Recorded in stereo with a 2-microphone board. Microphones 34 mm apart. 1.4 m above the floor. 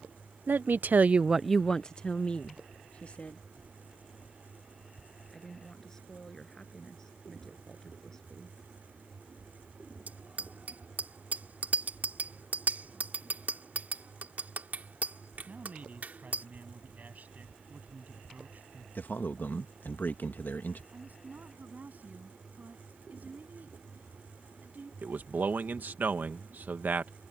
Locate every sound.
0.5 s a woman speaking: 65° right (ahead or behind); by 3.4 s 40° left (ahead or behind)
5.3 s a woman speaking: 15° left (ahead or behind)
10.1 s a bicycle bell: 55° right (ahead or behind)
15.5 s a man speaking: 50° right (ahead or behind)
18.9 s a man speaking: 65° left (ahead or behind)
20.9 s a woman speaking: 55° right (ahead or behind)
25.0 s a man speaking: 65° right (ahead or behind)